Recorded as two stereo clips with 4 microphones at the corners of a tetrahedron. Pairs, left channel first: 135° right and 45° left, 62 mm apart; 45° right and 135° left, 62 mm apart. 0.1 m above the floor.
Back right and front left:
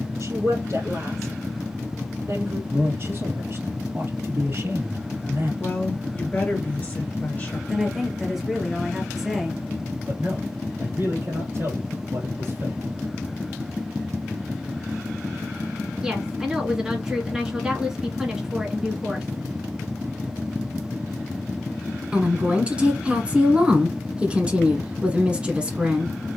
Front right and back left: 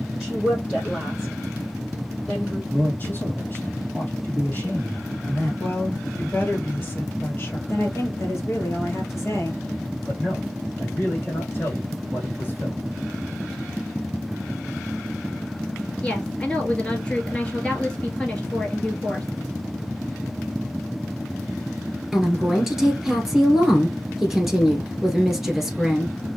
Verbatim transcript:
She wept at last, then grew... Lord Chiselhurst ought to be ashamed of that. Well, you better be, said Bradshaw. Then I think that is really all I have to say. But no, I really cannot tell you what it was felt. Yes, I know it was an untruth, and I shall doubtless be punished for it in due course. And I'm going to take Patsy along, he continued, with a mischievous grin.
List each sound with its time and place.
0.2 s a woman speaking: 35° left, 2.5 m
2.7 s a man speaking: 5° left, 3 m
5.6 s a woman speaking: 85° right, 1.9 m
7.7 s a woman speaking: 40° right, 1.7 m
10.1 s a man speaking: 5° left, 2.5 m
16.0 s a woman speaking: 20° right, 1.6 m
22.1 s a woman speaking: 55° left, 1.4 m